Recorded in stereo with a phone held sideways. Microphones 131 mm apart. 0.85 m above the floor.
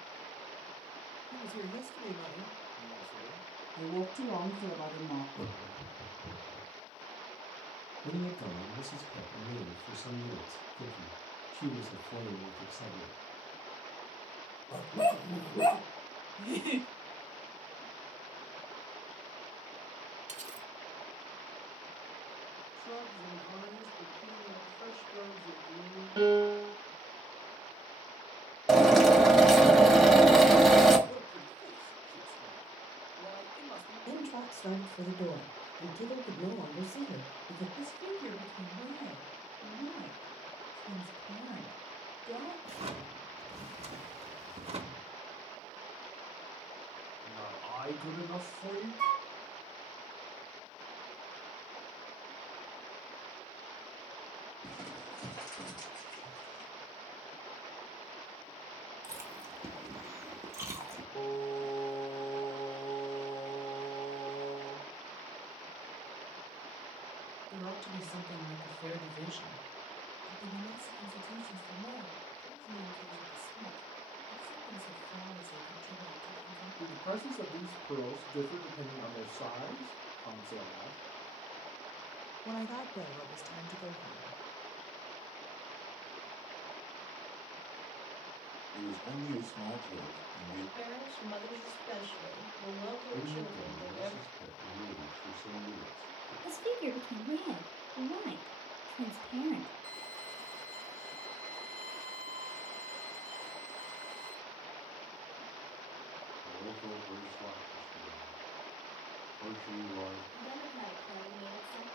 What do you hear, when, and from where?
1.3 s a man speaking: 30° left (ahead or behind), 0.9 m; by 3.4 s 65° left (ahead or behind), 1.5 m
3.8 s a woman speaking: 45° left (ahead or behind), 1.2 m
5.3 s laughter: 25° left (ahead or behind), 2.5 m
8.0 s a man speaking: 55° left (ahead or behind), 1.8 m
14.7 s a dog barking: 35° left (ahead or behind), 0.5 m
16.4 s a giggle: 35° left (ahead or behind), 1.4 m
20.3 s cutlery clinking: 60° right (ahead or behind), 0.6 m
22.8 s a woman speaking: 25° left (ahead or behind), 2.5 m
26.2 s a piano: 30° right (ahead or behind), 0.6 m
28.7 s a drill: centre (ahead or behind), 0.9 m
31.1 s a man speaking: 15° left (ahead or behind), 1.5 m
34.1 s a woman speaking: 50° left (ahead or behind), 1.2 m
37.8 s a woman speaking: 35° left (ahead or behind), 1.9 m
42.6 s a drawer: 50° right (ahead or behind), 0.6 m
47.2 s a man speaking: centre (ahead or behind), 2.5 m
49.0 s a flute: 5° left (ahead or behind), 2.5 m
54.6 s crumpling: 30° left (ahead or behind), 1.9 m
59.0 s chewing: 20° right (ahead or behind), 0.8 m
61.1 s singing: 45° left (ahead or behind), 1.2 m
67.5 s a woman speaking: centre (ahead or behind), 2 m
70.3 s a woman speaking: 35° left (ahead or behind), 3 m
76.8 s a man speaking: 45° left (ahead or behind), 1.3 m
82.5 s a woman speaking: 25° left (ahead or behind), 0.5 m
88.7 s a man speaking: 20° left (ahead or behind), 1.2 m
90.7 s a woman speaking: 5° left (ahead or behind), 3 m
93.1 s a man speaking: 10° left (ahead or behind), 1.5 m
96.4 s a woman speaking: 50° right (ahead or behind), 0.9 m
99.8 s a violin: 45° left (ahead or behind), 1.9 m
106.4 s a man speaking: 10° left (ahead or behind), 1.4 m
110.3 s a woman speaking: 50° left (ahead or behind), 2 m